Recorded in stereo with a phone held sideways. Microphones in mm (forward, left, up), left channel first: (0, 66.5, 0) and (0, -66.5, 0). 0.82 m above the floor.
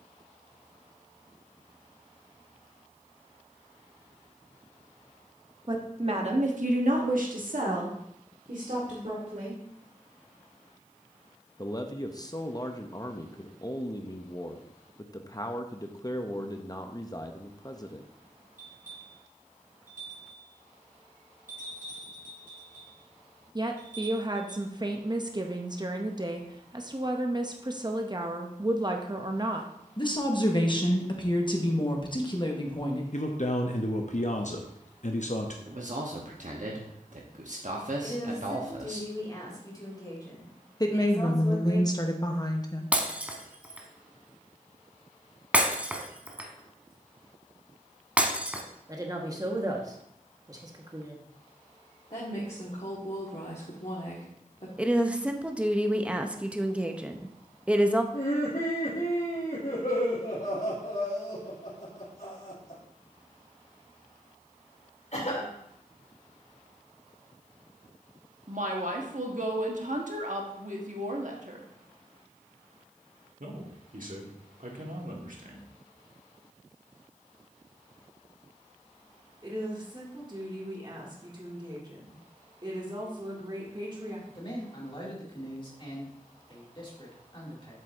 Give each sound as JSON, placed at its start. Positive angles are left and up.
{"t": 5.7, "sound": "a woman speaking", "side_deg": -30, "distance_m": 1.1}
{"t": 11.6, "sound": "a man speaking", "side_deg": 25, "distance_m": 0.6}
{"t": 18.6, "sound": "a bell", "side_deg": -75, "distance_m": 4.0}
{"t": 23.6, "sound": "a woman speaking", "side_deg": -30, "distance_m": 0.6}
{"t": 30.0, "sound": "a woman speaking", "side_deg": 35, "distance_m": 1.1}
{"t": 33.1, "sound": "a man speaking", "side_deg": 60, "distance_m": 0.7}
{"t": 35.6, "sound": "a man speaking", "side_deg": -60, "distance_m": 1.1}
{"t": 38.0, "sound": "a woman speaking", "side_deg": 25, "distance_m": 3.0}
{"t": 40.8, "sound": "a woman speaking", "side_deg": 30, "distance_m": 0.9}
{"t": 42.9, "sound": "breaking glass", "side_deg": -10, "distance_m": 1.0}
{"t": 48.9, "sound": "a woman speaking", "side_deg": -25, "distance_m": 1.3}
{"t": 52.1, "sound": "a woman speaking", "side_deg": 50, "distance_m": 1.6}
{"t": 54.8, "sound": "a woman speaking", "side_deg": -10, "distance_m": 0.7}
{"t": 58.1, "sound": "laughter", "side_deg": 60, "distance_m": 2.5}
{"t": 65.1, "sound": "a cough", "side_deg": 55, "distance_m": 3.5}
{"t": 68.5, "sound": "a woman speaking", "side_deg": -60, "distance_m": 1.3}
{"t": 73.4, "sound": "a man speaking", "side_deg": -70, "distance_m": 1.6}
{"t": 79.4, "sound": "a woman speaking", "side_deg": -35, "distance_m": 2.0}
{"t": 84.3, "sound": "a man speaking", "side_deg": 35, "distance_m": 2.5}